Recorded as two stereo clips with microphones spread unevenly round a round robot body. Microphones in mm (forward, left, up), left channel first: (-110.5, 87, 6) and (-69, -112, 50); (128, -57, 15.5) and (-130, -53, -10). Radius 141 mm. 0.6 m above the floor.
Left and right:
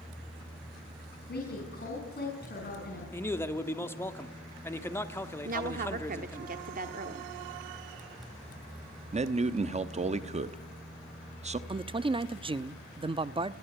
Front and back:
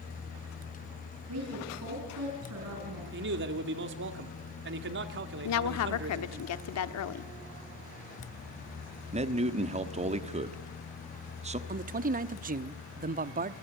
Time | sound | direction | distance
1.3 | a woman speaking | 140° left | 6 m
3.1 | a man speaking | 165° left | 1.7 m
5.5 | a woman speaking | 20° right | 1.1 m
9.1 | a man speaking | 135° right | 1.1 m
11.7 | a man speaking | 150° right | 0.8 m